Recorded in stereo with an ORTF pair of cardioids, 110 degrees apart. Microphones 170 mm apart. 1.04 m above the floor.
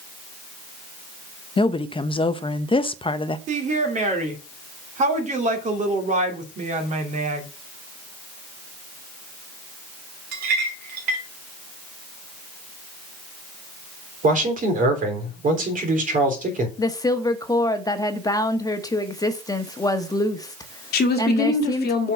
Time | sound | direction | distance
1.6 | a woman speaking | 30° left | 0.8 m
3.5 | a woman speaking | 45° right | 2.5 m
10.3 | a clink | 65° right | 2.5 m
14.2 | a man speaking | 55° right | 3.5 m
16.8 | a woman speaking | 20° left | 1.5 m
20.9 | a woman speaking | 70° left | 1.9 m